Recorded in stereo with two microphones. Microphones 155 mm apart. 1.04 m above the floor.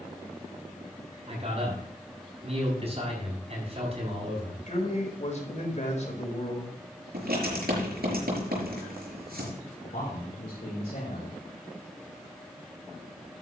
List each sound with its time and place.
1.3 s a man speaking: 45° right (ahead or behind), 7 m
4.7 s a man speaking: 50° left (ahead or behind), 4 m
7.1 s writing: 85° right, 5.5 m
9.8 s a man speaking: 65° left (ahead or behind), 4 m